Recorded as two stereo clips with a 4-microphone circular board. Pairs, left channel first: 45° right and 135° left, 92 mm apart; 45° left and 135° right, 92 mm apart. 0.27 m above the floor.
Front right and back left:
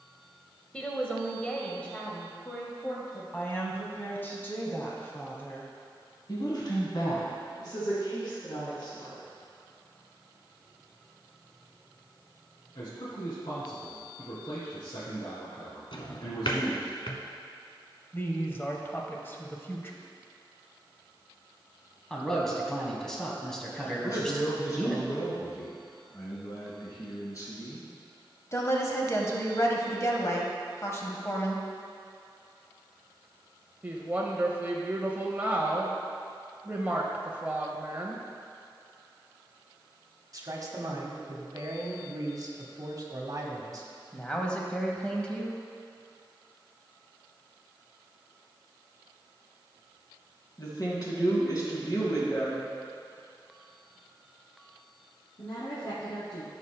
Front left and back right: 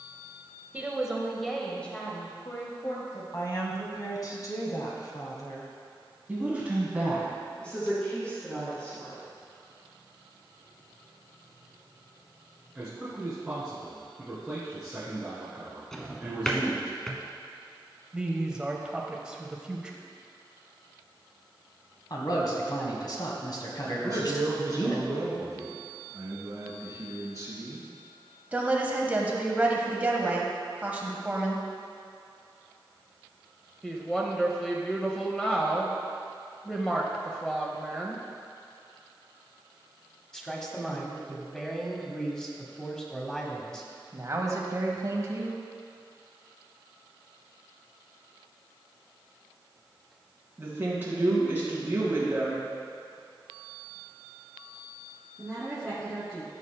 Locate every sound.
0.7 s a woman speaking: 95° right, 1.1 m; by 3.2 s 30° left, 1.5 m
3.3 s a woman speaking: 15° left, 1.7 m
6.3 s a woman speaking: 65° right, 2 m
7.6 s a woman speaking: 30° right, 3 m
12.8 s a man speaking: 55° right, 2.5 m
15.9 s a drawer: 40° right, 1.0 m
18.1 s a woman speaking: 70° right, 1.1 m
22.1 s a man speaking: 35° left, 1.9 m
24.0 s a man speaking: 90° right, 3 m
28.5 s a woman speaking: 75° right, 1.3 m
33.8 s a woman speaking: 115° left, 0.9 m
40.3 s a man speaking: 125° left, 1.4 m
44.1 s a man speaking: 115° right, 1.3 m
50.6 s a woman speaking: 75° right, 3 m
55.4 s a woman speaking: 45° right, 2.5 m